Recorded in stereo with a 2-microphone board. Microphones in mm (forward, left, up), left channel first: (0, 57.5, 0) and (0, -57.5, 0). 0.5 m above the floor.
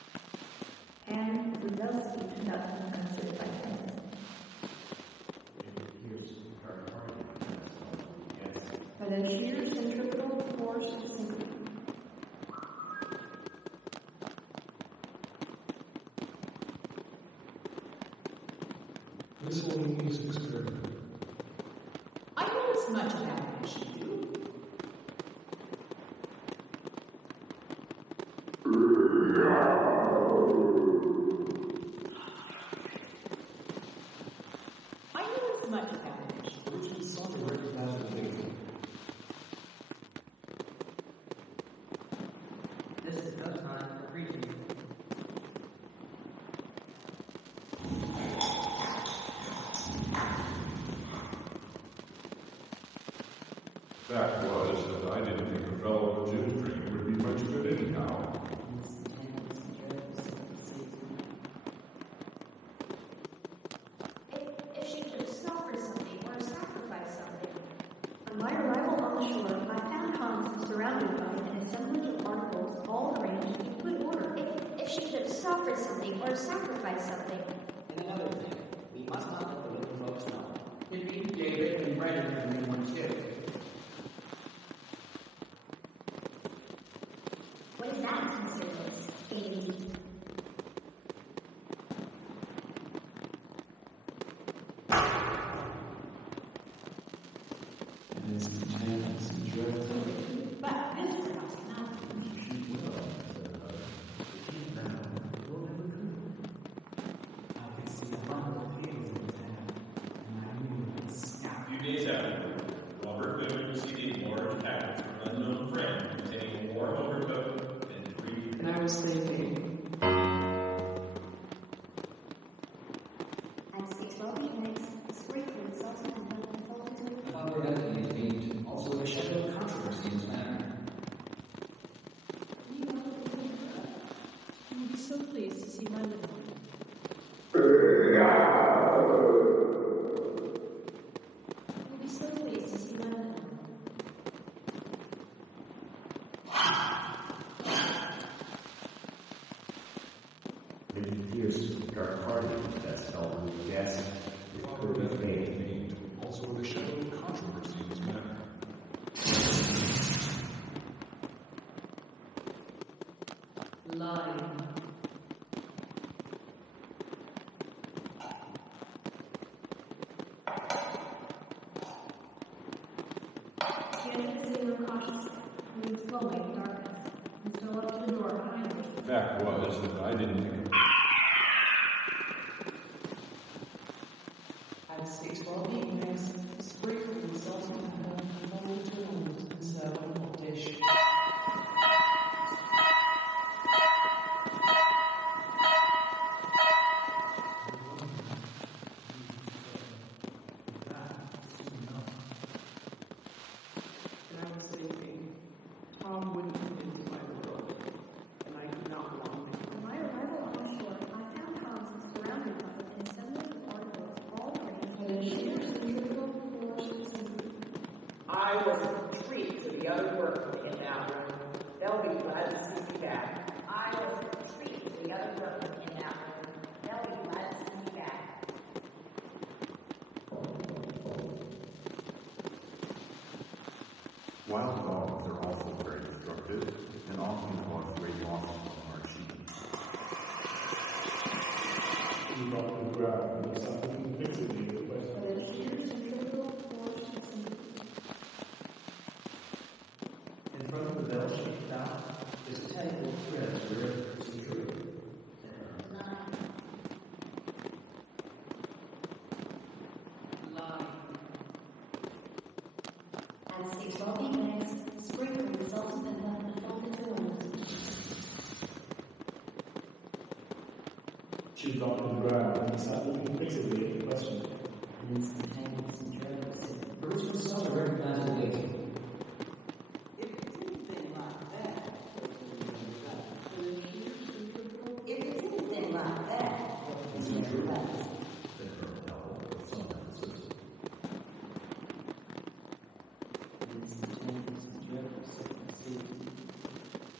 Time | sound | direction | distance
1.0 | a woman speaking | 20° left (ahead or behind) | 1.1 m
5.6 | a man speaking | 15° left (ahead or behind) | 1.4 m
9.0 | a woman speaking | 20° right (ahead or behind) | 0.8 m
12.5 | a bird | 15° left (ahead or behind) | 0.8 m
19.4 | a man speaking | 55° left (ahead or behind) | 1.7 m
22.4 | a woman speaking | 5° right (ahead or behind) | 0.7 m
28.6 | a scream | 10° right (ahead or behind) | 0.7 m
32.1 | whispering | 15° left (ahead or behind) | 1.3 m
35.1 | a woman speaking | 15° right (ahead or behind) | 0.7 m
36.6 | a man speaking | 25° left (ahead or behind) | 1.2 m
43.0 | a man speaking | 15° right (ahead or behind) | 1.0 m
47.8 | chewing | 60° left (ahead or behind) | 1.9 m
54.0 | a man speaking | centre (ahead or behind) | 1.5 m
58.6 | a man speaking | 35° left (ahead or behind) | 1.7 m
64.3 | a woman speaking | centre (ahead or behind) | 1.1 m
68.3 | a woman speaking | 10° left (ahead or behind) | 1.0 m
74.4 | a woman speaking | 5° left (ahead or behind) | 0.9 m
77.9 | a man speaking | 30° left (ahead or behind) | 1.0 m
80.9 | a woman speaking | 45° left (ahead or behind) | 1.6 m
87.8 | a woman speaking | 10° left (ahead or behind) | 1.1 m
89.8 | tearing paper | 10° left (ahead or behind) | 1.0 m
94.9 | a door slam | 25° left (ahead or behind) | 1.6 m
98.1 | a man speaking | 75° left (ahead or behind) | 2.5 m
99.8 | a woman speaking | centre (ahead or behind) | 1.2 m
102.0 | a man speaking | 20° left (ahead or behind) | 0.9 m
107.6 | a man speaking | 30° right (ahead or behind) | 1.4 m
111.7 | a man speaking | 60° left (ahead or behind) | 2 m
118.6 | a woman speaking | 35° left (ahead or behind) | 1.0 m
120.0 | a piano | 25° right (ahead or behind) | 0.6 m
123.7 | a woman speaking | 25° left (ahead or behind) | 0.8 m
127.2 | a man speaking | 65° left (ahead or behind) | 2.5 m
132.6 | a woman speaking | 65° left (ahead or behind) | 2 m
134.7 | a woman speaking | 5° left (ahead or behind) | 0.7 m
137.5 | a scream | 30° left (ahead or behind) | 1.4 m
141.8 | a woman speaking | 60° left (ahead or behind) | 1.7 m
146.5 | a zipper | 65° left (ahead or behind) | 1.5 m
150.9 | a man speaking | 20° right (ahead or behind) | 1.0 m
154.5 | a man speaking | centre (ahead or behind) | 1.0 m
159.2 | tearing paper | 40° left (ahead or behind) | 1.9 m
163.8 | a woman speaking | 30° left (ahead or behind) | 1.4 m
168.2 | cutlery clinking | 5° left (ahead or behind) | 0.9 m
174.0 | a woman speaking | 15° left (ahead or behind) | 1.6 m
179.0 | a man speaking | 5° right (ahead or behind) | 0.7 m
180.7 | a fire alarm | 25° left (ahead or behind) | 1.7 m
184.9 | a woman speaking | 55° left (ahead or behind) | 1.6 m
190.8 | an alarm | 55° left (ahead or behind) | 1.1 m
197.6 | a man speaking | 20° left (ahead or behind) | 1.1 m
204.3 | a woman speaking | 20° left (ahead or behind) | 0.7 m
209.7 | a woman speaking | 25° left (ahead or behind) | 0.8 m
215.0 | a woman speaking | 55° left (ahead or behind) | 1.8 m
218.3 | a woman speaking | 20° right (ahead or behind) | 0.9 m
223.7 | a woman speaking | 15° left (ahead or behind) | 1.4 m
230.3 | knocking | 70° left (ahead or behind) | 2 m
234.5 | a man speaking | 25° left (ahead or behind) | 0.7 m
239.5 | a blender | 40° left (ahead or behind) | 1.5 m
242.2 | a man speaking | 10° left (ahead or behind) | 1.1 m
245.1 | a woman speaking | 35° left (ahead or behind) | 1.8 m
250.5 | a man speaking | 40° left (ahead or behind) | 1.4 m
254.1 | a man speaking | 55° left (ahead or behind) | 2 m
255.8 | a woman speaking | 40° left (ahead or behind) | 1.9 m
260.4 | a woman speaking | centre (ahead or behind) | 1.1 m
263.5 | a woman speaking | 50° left (ahead or behind) | 2 m
267.6 | tearing paper | 45° left (ahead or behind) | 0.7 m
271.6 | a man speaking | 30° left (ahead or behind) | 1.4 m
275.0 | a man speaking | 15° left (ahead or behind) | 1.4 m
277.0 | a man speaking | 40° left (ahead or behind) | 2 m
280.2 | a woman speaking | 25° left (ahead or behind) | 1.2 m
283.5 | a woman speaking | 45° left (ahead or behind) | 1.1 m
285.1 | a woman speaking | 30° right (ahead or behind) | 1.0 m
287.1 | a man speaking | 30° left (ahead or behind) | 1.5 m
293.6 | a man speaking | 45° left (ahead or behind) | 1.2 m